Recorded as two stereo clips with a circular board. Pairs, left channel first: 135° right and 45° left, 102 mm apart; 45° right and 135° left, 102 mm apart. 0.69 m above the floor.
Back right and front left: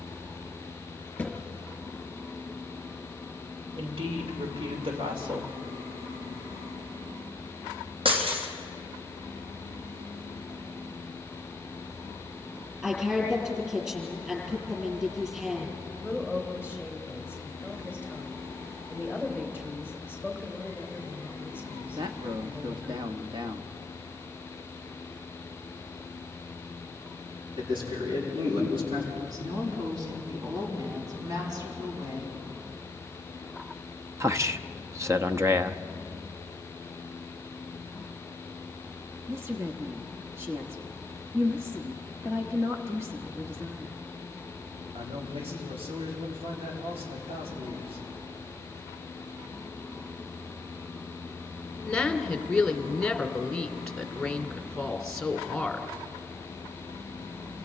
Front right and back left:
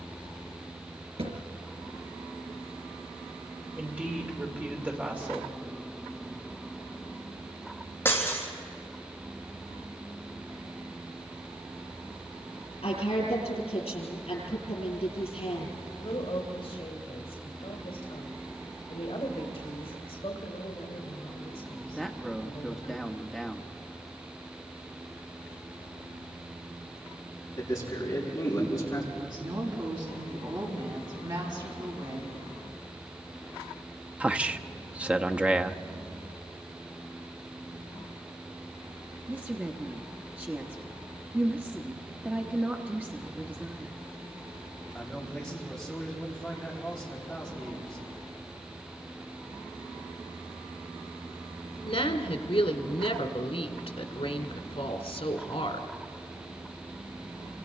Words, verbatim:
Indeed, repeated the vassal. I carried them to the kitchen and put them in Dicky's hand. Little Oak was shamefaced, held his tongue, and the other big trees spoke a little bit in their voices. That road goes down and down. At this period, New England was transformed. No ghost of the old man's masterful way. Hush, said Andrea. Mister Redmond, she answered, you must see that I cannot do so at your desire. I know places where sewers wouldn't find that house in a thousand years. Nan had really never believed that rain could fall so hard.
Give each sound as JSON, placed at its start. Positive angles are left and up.
{"t": 1.2, "sound": "a thud", "azimuth_deg": 150, "distance_m": 5.0}
{"t": 3.8, "sound": "a woman speaking", "azimuth_deg": 65, "distance_m": 2.5}
{"t": 8.1, "sound": "breaking glass", "azimuth_deg": 25, "distance_m": 3.0}
{"t": 12.8, "sound": "a woman speaking", "azimuth_deg": -35, "distance_m": 7.0}
{"t": 16.0, "sound": "a woman speaking", "azimuth_deg": -25, "distance_m": 2.5}
{"t": 21.9, "sound": "a man speaking", "azimuth_deg": 45, "distance_m": 1.3}
{"t": 27.6, "sound": "a man speaking", "azimuth_deg": 15, "distance_m": 7.5}
{"t": 29.1, "sound": "a woman speaking", "azimuth_deg": 95, "distance_m": 6.5}
{"t": 34.2, "sound": "a man speaking", "azimuth_deg": 70, "distance_m": 0.7}
{"t": 39.3, "sound": "a woman speaking", "azimuth_deg": 80, "distance_m": 1.2}
{"t": 44.9, "sound": "a man speaking", "azimuth_deg": 40, "distance_m": 4.5}
{"t": 51.8, "sound": "a woman speaking", "azimuth_deg": -50, "distance_m": 1.8}